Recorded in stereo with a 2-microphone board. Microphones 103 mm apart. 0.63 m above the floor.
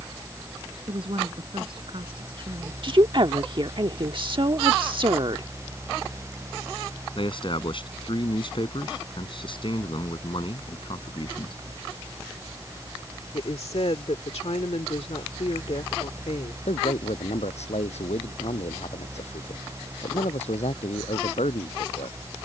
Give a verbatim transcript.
It was one of the first Constance tried. Did you ever hear anything so absurd? They established three newspapers and sustained them with money and contributions. It is said that the Chinaman does not fear death or pain. Though great were the number of slaves who waited on the inhabitants of Fugu, but none of us was actually overburdened with work.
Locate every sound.
0.9 s a woman speaking: 55° right (ahead or behind); by 2.7 s 50° right (ahead or behind)
2.8 s a woman speaking: 50° right (ahead or behind)
7.2 s a man speaking: 50° left (ahead or behind)
13.3 s a woman speaking: 70° left (ahead or behind)
16.7 s a man speaking: 85° left